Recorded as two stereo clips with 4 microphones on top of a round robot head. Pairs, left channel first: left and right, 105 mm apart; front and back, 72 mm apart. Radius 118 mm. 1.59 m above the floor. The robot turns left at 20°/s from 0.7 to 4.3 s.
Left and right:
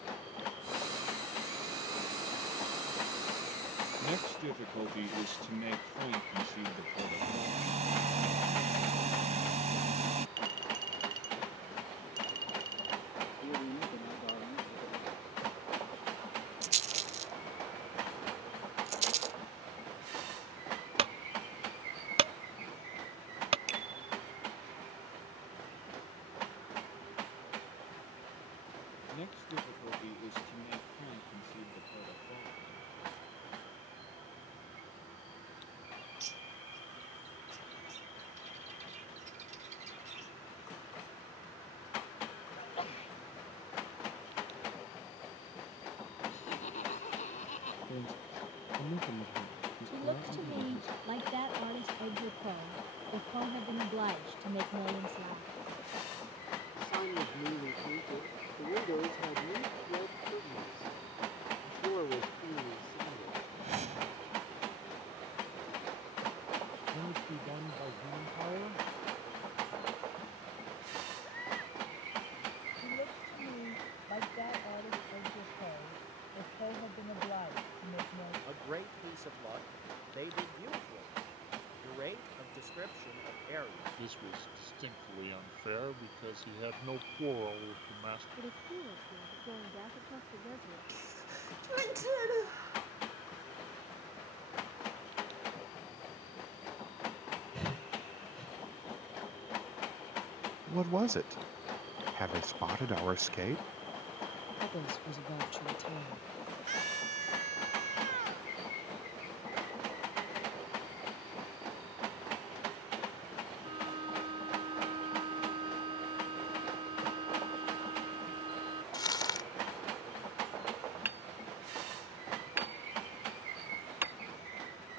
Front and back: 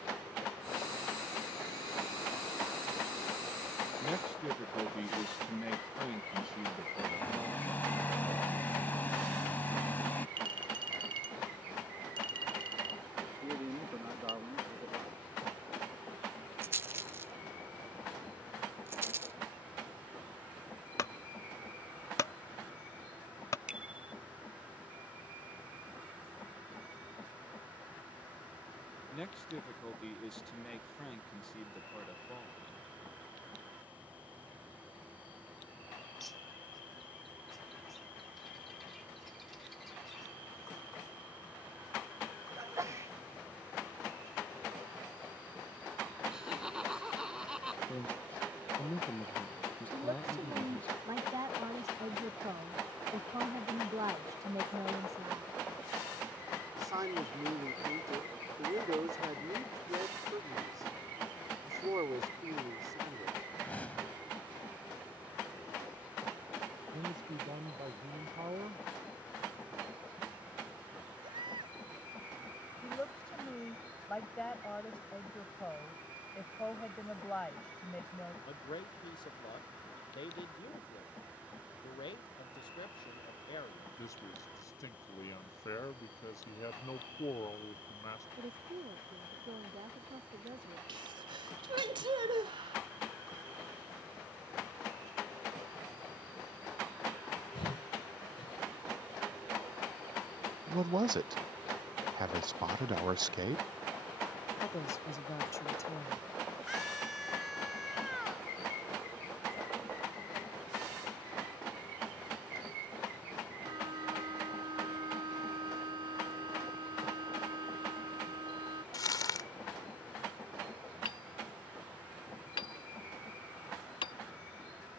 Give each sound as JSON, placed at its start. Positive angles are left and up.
{"t": 4.0, "sound": "a man speaking", "azimuth_deg": -90}
{"t": 7.0, "sound": "a hair dryer", "azimuth_deg": -70}
{"t": 10.4, "sound": "a clink", "azimuth_deg": -150}
{"t": 13.3, "sound": "a man speaking", "azimuth_deg": 120}
{"t": 16.6, "sound": "a rattle", "azimuth_deg": -115}
{"t": 21.0, "sound": "a clunk", "azimuth_deg": -55}
{"t": 23.7, "sound": "a bicycle bell", "azimuth_deg": -100}
{"t": 29.1, "sound": "a man speaking", "azimuth_deg": 85}
{"t": 36.0, "sound": "a bird", "azimuth_deg": -90}
{"t": 42.6, "sound": "a sneeze", "azimuth_deg": 130}
{"t": 46.3, "sound": "laughter", "azimuth_deg": 100}
{"t": 47.9, "sound": "a man speaking", "azimuth_deg": 70}
{"t": 49.9, "sound": "a woman speaking", "azimuth_deg": -130}
{"t": 56.8, "sound": "a man speaking", "azimuth_deg": 140}
{"t": 63.5, "sound": "a whoosh", "azimuth_deg": -75}
{"t": 66.9, "sound": "a man speaking", "azimuth_deg": -140}
{"t": 71.2, "sound": "a baby crying", "azimuth_deg": 170}
{"t": 72.8, "sound": "a woman speaking", "azimuth_deg": 80}
{"t": 78.5, "sound": "a man speaking", "azimuth_deg": -25}
{"t": 84.0, "sound": "a man speaking", "azimuth_deg": -50}
{"t": 88.4, "sound": "a woman speaking", "azimuth_deg": -165}
{"t": 90.9, "sound": "a sneeze", "azimuth_deg": -160}
{"t": 97.5, "sound": "breathing", "azimuth_deg": 5}
{"t": 100.7, "sound": "a man speaking", "azimuth_deg": -155}
{"t": 104.6, "sound": "a woman speaking", "azimuth_deg": 50}
{"t": 106.7, "sound": "a scream", "azimuth_deg": -95}
{"t": 113.6, "sound": "a violin", "azimuth_deg": -140}
{"t": 118.9, "sound": "crumpling", "azimuth_deg": 35}
{"t": 121.0, "sound": "hammering", "azimuth_deg": -20}